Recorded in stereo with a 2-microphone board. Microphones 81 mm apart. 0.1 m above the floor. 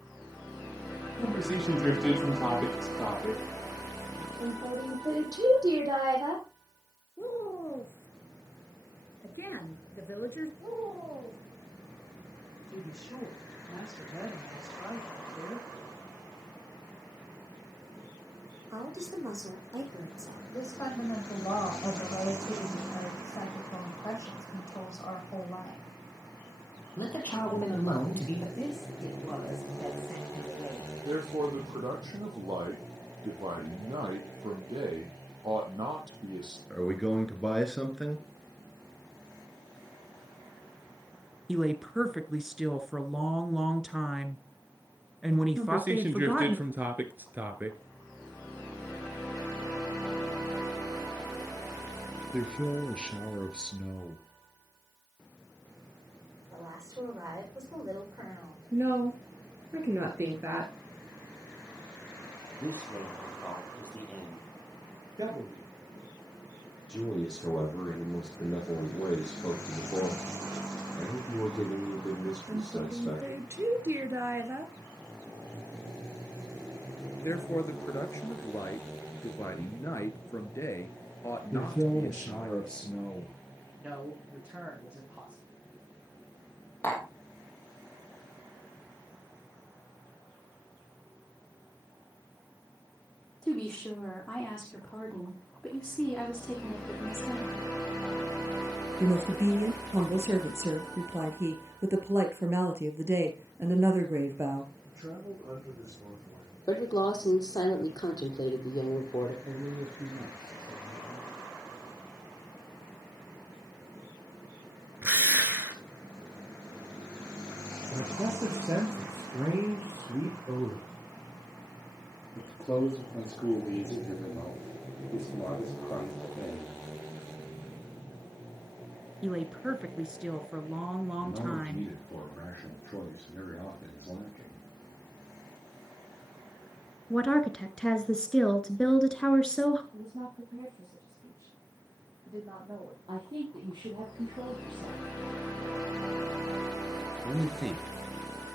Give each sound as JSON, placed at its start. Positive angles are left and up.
{"t": 1.2, "sound": "a man speaking", "side_deg": 0, "distance_m": 6.5}
{"t": 4.2, "sound": "a woman speaking", "side_deg": -55, "distance_m": 5.0}
{"t": 7.2, "sound": "a woman speaking", "side_deg": 30, "distance_m": 1.3}
{"t": 10.6, "sound": "a woman speaking", "side_deg": -35, "distance_m": 7.0}
{"t": 12.7, "sound": "a woman speaking", "side_deg": -5, "distance_m": 5.0}
{"t": 18.7, "sound": "a woman speaking", "side_deg": -40, "distance_m": 4.0}
{"t": 20.5, "sound": "a woman speaking", "side_deg": 40, "distance_m": 5.0}
{"t": 27.0, "sound": "a man speaking", "side_deg": 20, "distance_m": 3.5}
{"t": 28.6, "sound": "a woman speaking", "side_deg": -5, "distance_m": 6.5}
{"t": 31.1, "sound": "a man speaking", "side_deg": -65, "distance_m": 3.0}
{"t": 36.7, "sound": "a man speaking", "side_deg": 5, "distance_m": 1.9}
{"t": 41.5, "sound": "a woman speaking", "side_deg": -5, "distance_m": 1.1}
{"t": 45.6, "sound": "a man speaking", "side_deg": -25, "distance_m": 1.5}
{"t": 52.3, "sound": "a man speaking", "side_deg": 10, "distance_m": 1.5}
{"t": 56.5, "sound": "a woman speaking", "side_deg": -40, "distance_m": 8.5}
{"t": 58.7, "sound": "a woman speaking", "side_deg": -30, "distance_m": 2.0}
{"t": 62.6, "sound": "a man speaking", "side_deg": 20, "distance_m": 3.5}
{"t": 65.2, "sound": "a man speaking", "side_deg": -50, "distance_m": 2.5}
{"t": 66.9, "sound": "a man speaking", "side_deg": 15, "distance_m": 4.0}
{"t": 72.2, "sound": "a woman speaking", "side_deg": -35, "distance_m": 1.4}
{"t": 77.2, "sound": "a man speaking", "side_deg": 40, "distance_m": 1.3}
{"t": 81.5, "sound": "a man speaking", "side_deg": 10, "distance_m": 5.0}
{"t": 83.8, "sound": "a man speaking", "side_deg": -15, "distance_m": 5.5}
{"t": 86.8, "sound": "tapping", "side_deg": 25, "distance_m": 4.0}
{"t": 93.4, "sound": "a woman speaking", "side_deg": 10, "distance_m": 7.5}
{"t": 99.0, "sound": "a woman speaking", "side_deg": -30, "distance_m": 1.8}
{"t": 104.8, "sound": "a man speaking", "side_deg": -45, "distance_m": 7.0}
{"t": 106.7, "sound": "a woman speaking", "side_deg": 55, "distance_m": 3.0}
{"t": 109.5, "sound": "a man speaking", "side_deg": -55, "distance_m": 4.0}
{"t": 115.0, "sound": "a drill", "side_deg": -25, "distance_m": 1.8}
{"t": 117.9, "sound": "a man speaking", "side_deg": -35, "distance_m": 3.0}
{"t": 122.3, "sound": "a man speaking", "side_deg": 20, "distance_m": 5.0}
{"t": 129.2, "sound": "a woman speaking", "side_deg": -10, "distance_m": 1.1}
{"t": 131.2, "sound": "a man speaking", "side_deg": 30, "distance_m": 4.0}
{"t": 137.1, "sound": "a woman speaking", "side_deg": 10, "distance_m": 1.2}
{"t": 139.9, "sound": "a woman speaking", "side_deg": -35, "distance_m": 8.0}
{"t": 143.1, "sound": "a woman speaking", "side_deg": -70, "distance_m": 3.0}
{"t": 147.2, "sound": "a man speaking", "side_deg": 5, "distance_m": 1.5}